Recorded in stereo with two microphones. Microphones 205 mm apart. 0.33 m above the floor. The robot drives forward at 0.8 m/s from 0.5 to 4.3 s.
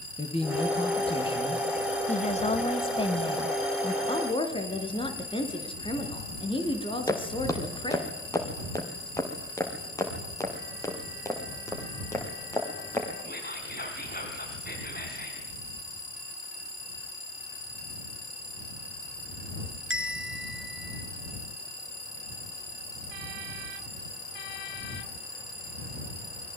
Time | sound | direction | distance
0.2 | a woman speaking | 30° left (ahead or behind) | 5 m
2.1 | a woman speaking | 35° left (ahead or behind) | 1.2 m
4.1 | a woman speaking | 25° left (ahead or behind) | 3.5 m
7.1 | footsteps | 15° left (ahead or behind) | 4.5 m
13.2 | whispering | 50° left (ahead or behind) | 3.5 m
19.9 | a bell | 70° right (ahead or behind) | 2 m